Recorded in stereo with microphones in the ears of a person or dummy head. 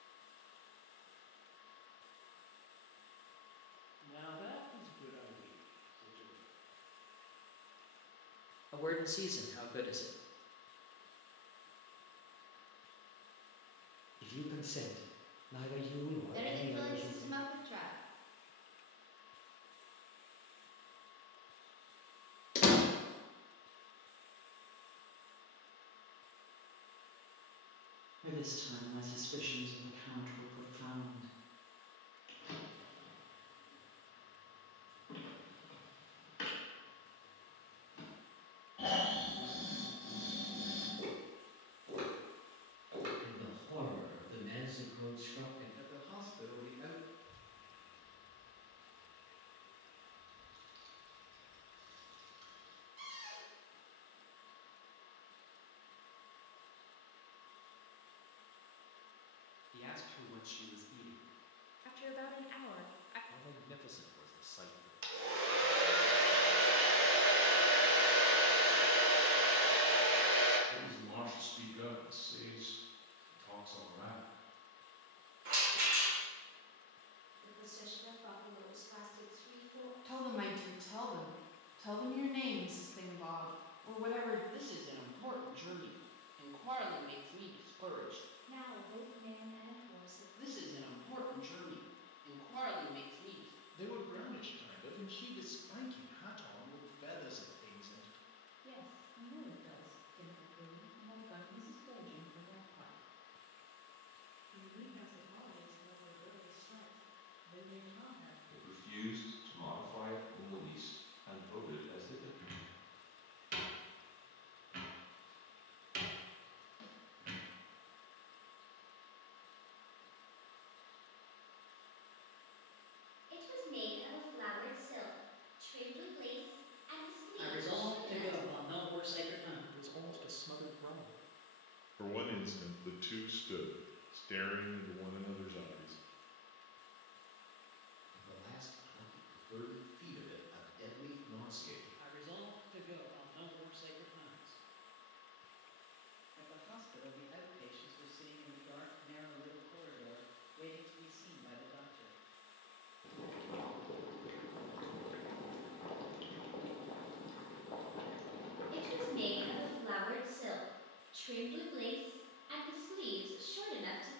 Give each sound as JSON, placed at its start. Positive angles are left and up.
{"t": 4.0, "sound": "a woman speaking", "side_deg": 25, "distance_m": 1.1}
{"t": 8.7, "sound": "a man speaking", "side_deg": 15, "distance_m": 0.7}
{"t": 14.2, "sound": "a man speaking", "side_deg": 30, "distance_m": 0.7}
{"t": 16.3, "sound": "a woman speaking", "side_deg": -15, "distance_m": 1.0}
{"t": 22.6, "sound": "a door slam", "side_deg": 45, "distance_m": 0.8}
{"t": 28.2, "sound": "a woman speaking", "side_deg": -70, "distance_m": 1.4}
{"t": 32.3, "sound": "a drawer", "side_deg": 50, "distance_m": 1.4}
{"t": 38.8, "sound": "snoring", "side_deg": 35, "distance_m": 1.2}
{"t": 41.0, "sound": "tapping", "side_deg": -70, "distance_m": 1.9}
{"t": 43.2, "sound": "a man speaking", "side_deg": -50, "distance_m": 1.8}
{"t": 45.8, "sound": "a man speaking", "side_deg": -20, "distance_m": 1.5}
{"t": 47.2, "sound": "a child speaking", "side_deg": -55, "distance_m": 1.4}
{"t": 53.0, "sound": "a cupboard door", "side_deg": -35, "distance_m": 0.6}
{"t": 59.7, "sound": "a man speaking", "side_deg": 65, "distance_m": 0.9}
{"t": 61.9, "sound": "a woman speaking", "side_deg": 50, "distance_m": 0.6}
{"t": 63.3, "sound": "a man speaking", "side_deg": 15, "distance_m": 0.5}
{"t": 65.0, "sound": "a hair dryer", "side_deg": -60, "distance_m": 0.6}
{"t": 70.7, "sound": "a man speaking", "side_deg": -25, "distance_m": 1.8}
{"t": 75.5, "sound": "a rattle", "side_deg": -45, "distance_m": 1.0}
{"t": 77.4, "sound": "a woman speaking", "side_deg": -60, "distance_m": 1.9}
{"t": 80.0, "sound": "a woman speaking", "side_deg": 0, "distance_m": 1.3}
{"t": 84.5, "sound": "a woman speaking", "side_deg": -30, "distance_m": 0.7}
{"t": 88.5, "sound": "a woman speaking", "side_deg": -60, "distance_m": 1.0}
{"t": 90.4, "sound": "a woman speaking", "side_deg": 5, "distance_m": 1.7}
{"t": 93.7, "sound": "a man speaking", "side_deg": 30, "distance_m": 1.0}
{"t": 98.6, "sound": "a woman speaking", "side_deg": -15, "distance_m": 1.0}
{"t": 104.5, "sound": "a woman speaking", "side_deg": -35, "distance_m": 1.7}
{"t": 108.5, "sound": "a man speaking", "side_deg": 45, "distance_m": 1.3}
{"t": 112.4, "sound": "a cupboard door", "side_deg": -35, "distance_m": 0.8}
{"t": 116.8, "sound": "a snare drum", "side_deg": 50, "distance_m": 0.9}
{"t": 123.3, "sound": "a woman speaking", "side_deg": -65, "distance_m": 1.9}
{"t": 127.4, "sound": "a man speaking", "side_deg": -55, "distance_m": 1.3}
{"t": 129.7, "sound": "a man speaking", "side_deg": -65, "distance_m": 0.6}
{"t": 132.0, "sound": "a man speaking", "side_deg": 15, "distance_m": 0.6}
{"t": 138.1, "sound": "a man speaking", "side_deg": -40, "distance_m": 1.8}
{"t": 142.0, "sound": "a man speaking", "side_deg": -45, "distance_m": 0.7}
{"t": 146.4, "sound": "a man speaking", "side_deg": 10, "distance_m": 1.9}
{"t": 153.0, "sound": "boiling", "side_deg": 25, "distance_m": 0.6}
{"t": 158.7, "sound": "a woman speaking", "side_deg": -20, "distance_m": 0.9}